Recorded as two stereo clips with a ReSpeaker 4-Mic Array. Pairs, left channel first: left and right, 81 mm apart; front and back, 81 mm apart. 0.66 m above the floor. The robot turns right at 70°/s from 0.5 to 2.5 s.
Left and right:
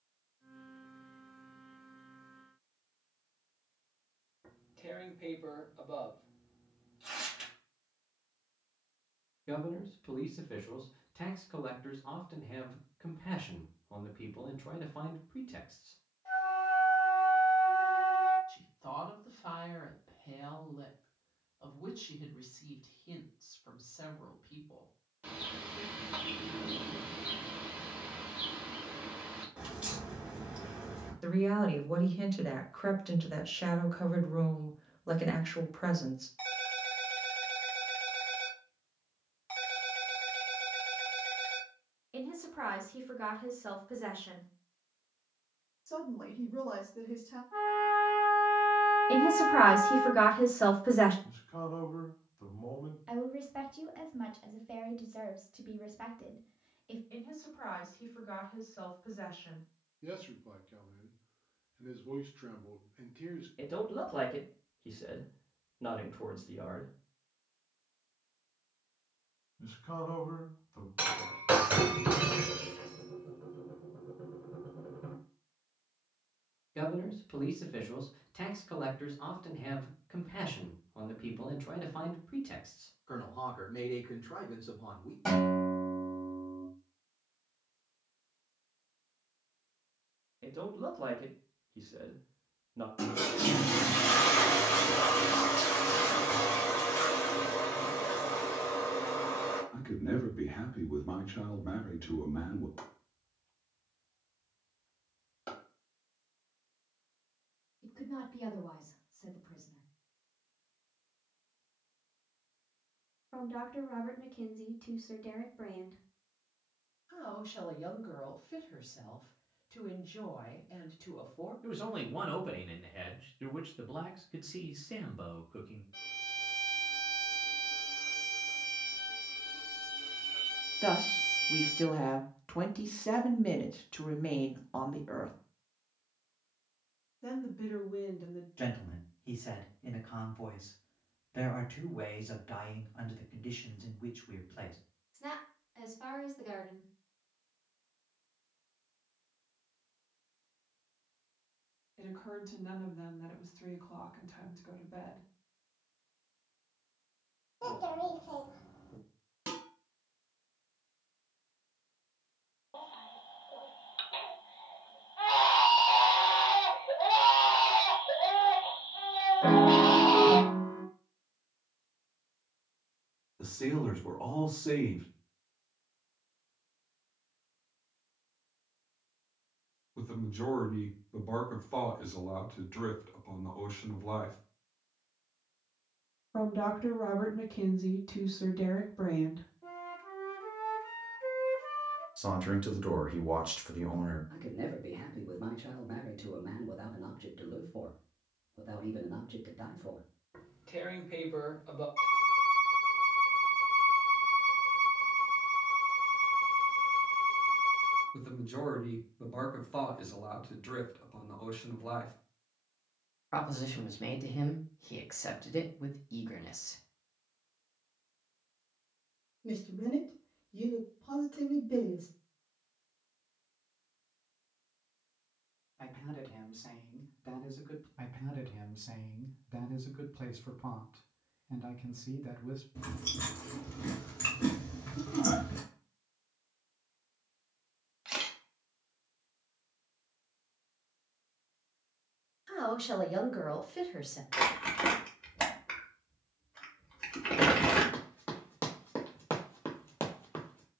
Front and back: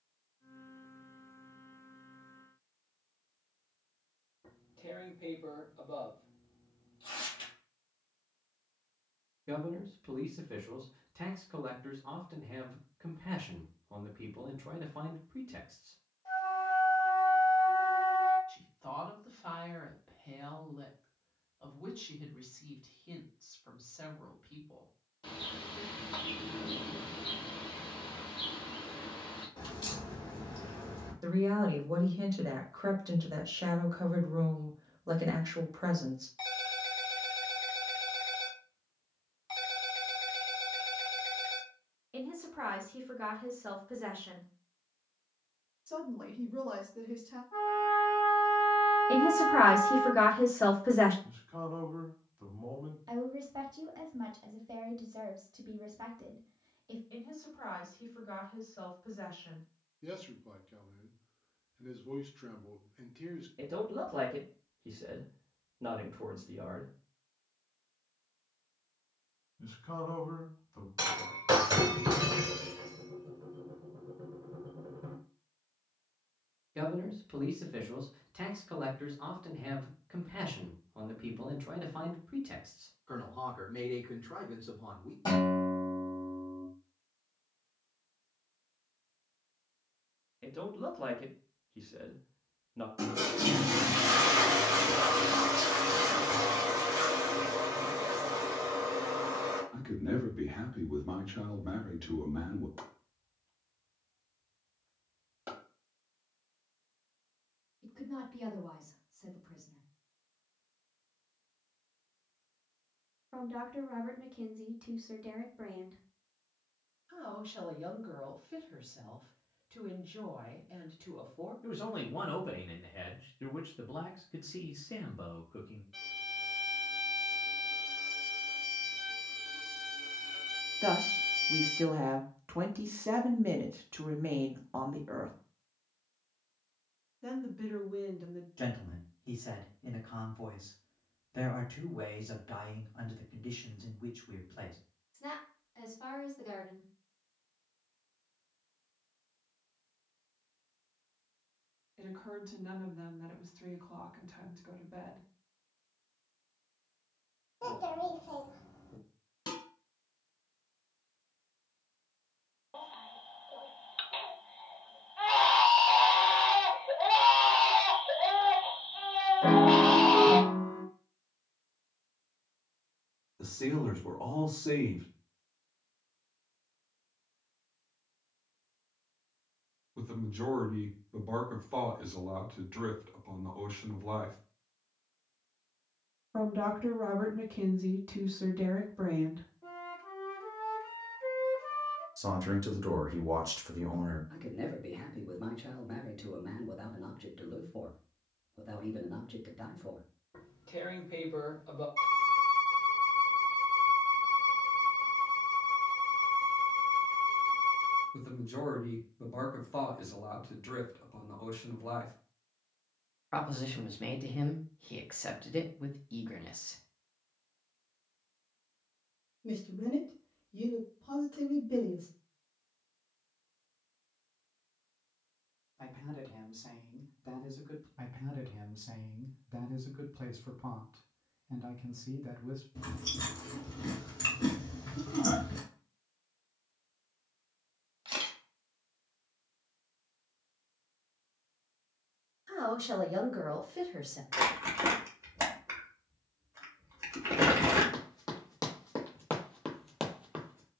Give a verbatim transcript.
Tearing paper above. Governors, police officials, tax collectors often have compassion on the people and try to find pretexts. She thought of the fire at Pale Lick, of which she had received hints from several people. The reality of what he hinted at crept into that shadow-covered room like an actual presence. In his surprise, he forgot his self-possession. Suddenly, he realized that his town... In his surprise, he forgot his self-possession. Miss Conover, the moment... I will respect you as much as a fairy deserves to be respected. If... In his surprise, he forgot his self-possession. Yes, replied Calhoun, and his voice trembled, and tears... It don't look like it, he said, nodding towards the yard. Miss Conover, the... Governors, police officials, tax collectors often have compassion on the people and try to find pretexts. Colonel Hawker made a contrivance upon weak... It don't look like it, he said. Not... I could never be happy with my child married to a man with... It could not be otherwise, said the prisoner. From Doctor Robert Mackenzie to Sir Derek Brand. How shall a young girl fit herself to enjoy and to afford... There was only one opening in the hedge through which the blacks could see Sambo cooking. Thus, we still have twenty-seven minutes to remain on the earth. Then the bitter wind and the... Gentlemen, he said in a calm voice, there are two ways of dying under the conditions in which we're placed. Snap, as far as the garden. It occurred to none of them that it was three o'clock and time to go to bed. I'm gonna read for you. The sailors were all saved. With the majority, the bark of thought is allowed to drift upon the ocean of life. From Doctor Robert Mackenzie to Sir Derek Brand. Sauntering to the door, he watched for the owner. I could never be happy with my child married to a man without an object to live for, without even an object to die for. Tearing paper above. With the majority, the bark of thought is allowed to drift upon the ocean of life. Proposition was made to him. He accepted it with eagerness. Mister Bennett, you look positively bilious. I patted him, saying, that is a good... I patted him, saying, that is a good place for pot, and I can see that with... How shall a young girl fit herself?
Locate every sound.
4.4 s tearing paper: 5° right, 0.9 m
9.5 s a man speaking: 155° left, 0.7 m
16.2 s a flute: 30° left, 1.5 m
18.5 s a woman speaking: 75° left, 1.3 m
25.2 s a bird: 20° right, 0.9 m
29.6 s a crack: 15° right, 1.1 m
31.2 s a woman speaking: 175° right, 0.7 m
36.4 s a ringtone: 30° left, 1.3 m
42.1 s a woman speaking: 130° right, 0.7 m
45.9 s a woman speaking: 115° left, 1.2 m
47.5 s a trumpet: 10° right, 1.7 m
49.1 s a woman speaking: 40° left, 1.2 m
51.2 s a man speaking: 125° left, 1.2 m
53.1 s a woman speaking: 160° right, 0.8 m
57.1 s a woman speaking: 35° left, 1.6 m
60.0 s a man speaking: 95° right, 0.5 m
63.6 s a man speaking: 165° left, 0.6 m
69.6 s a man speaking: 35° left, 1.8 m
71.0 s breaking glass: 150° right, 0.8 m
76.8 s a man speaking: 145° left, 1.0 m
83.1 s a man speaking: 65° left, 1.6 m
85.2 s a guitar: 5° left, 1.5 m
90.4 s a man speaking: 80° right, 0.7 m
93.0 s a toilet flushing: 145° left, 0.7 m
99.7 s a man speaking: 100° left, 1.3 m
102.8 s chopping: 145° left, 1.2 m
107.8 s a woman speaking: 90° left, 1.5 m
113.3 s a woman speaking: 130° left, 1.0 m
117.1 s a woman speaking: 115° left, 1.6 m
121.6 s a man speaking: 10° right, 0.6 m
125.9 s a violin: 95° left, 0.9 m
130.8 s a woman speaking: 155° left, 0.5 m
137.2 s a woman speaking: 100° left, 0.6 m
138.6 s a man speaking: 25° left, 1.6 m
145.1 s a woman speaking: 10° right, 1.6 m
152.0 s a woman speaking: 110° left, 1.2 m
157.6 s a child speaking: 50° left, 0.9 m
159.5 s dishes clattering: 25° right, 1.4 m
162.7 s a baby crying: 80° left, 0.5 m
169.4 s a piano: 40° left, 1.7 m
173.4 s a man speaking: 30° left, 1.4 m
180.0 s a man speaking: 130° left, 0.9 m
186.3 s a woman speaking: 125° left, 1.1 m
189.6 s a flute: 45° left, 1.6 m
192.2 s a man speaking: 160° right, 0.7 m
194.3 s a man speaking: 90° right, 0.7 m
200.3 s tearing paper: 10° left, 1.3 m
202.0 s a violin: 40° left, 1.5 m
208.1 s a man speaking: 20° left, 0.9 m
213.3 s a man speaking: 65° left, 0.6 m
219.4 s a man speaking: 15° left, 1.4 m
225.8 s a man speaking: 25° left, 1.7 m
228.0 s a man speaking: 145° right, 1.0 m
232.8 s chewing: 35° left, 1.4 m
238.1 s a camera shutter: 170° right, 0.7 m
242.5 s a woman speaking: straight behind, 0.7 m
244.3 s crumpling: 160° left, 0.8 m
247.9 s running footsteps: 25° left, 1.3 m; by 250.7 s 145° left, 0.8 m